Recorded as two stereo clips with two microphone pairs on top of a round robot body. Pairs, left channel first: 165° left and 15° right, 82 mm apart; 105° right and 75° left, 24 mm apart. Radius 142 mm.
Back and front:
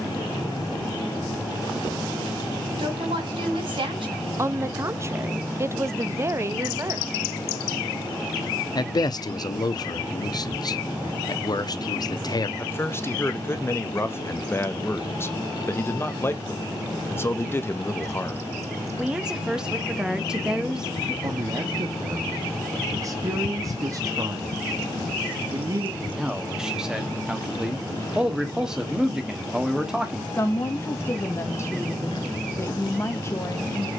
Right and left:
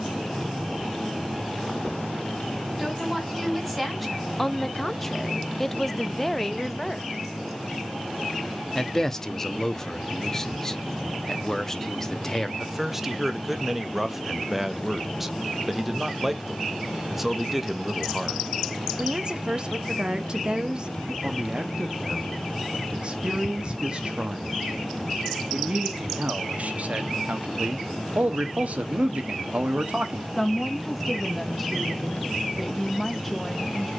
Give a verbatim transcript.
Don't you want to do Miss Sandra? On the contrary, it was the very reverse. At best, he was a loafer and a nuisance. At worst, he was the terror. At first, he heard a good many rough and bad words, but he did not like them, and so they did him little harm. We answer first with regard to those who... On the active end, experience is trying. We need to know, she said counterly. All repulsive mood again while we were talking. Someone has given them to you that you might join in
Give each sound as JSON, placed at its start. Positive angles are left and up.
{"t": 2.8, "sound": "a woman speaking", "azimuth_deg": -25, "distance_m": 3.0}
{"t": 4.4, "sound": "a woman speaking", "azimuth_deg": -45, "distance_m": 0.8}
{"t": 8.8, "sound": "a man speaking", "azimuth_deg": -175, "distance_m": 1.2}
{"t": 12.6, "sound": "a man speaking", "azimuth_deg": 150, "distance_m": 1.3}
{"t": 19.0, "sound": "a woman speaking", "azimuth_deg": 65, "distance_m": 1.2}
{"t": 21.2, "sound": "a man speaking", "azimuth_deg": 30, "distance_m": 1.1}
{"t": 26.0, "sound": "a man speaking", "azimuth_deg": 70, "distance_m": 1.3}
{"t": 30.4, "sound": "a woman speaking", "azimuth_deg": 165, "distance_m": 1.4}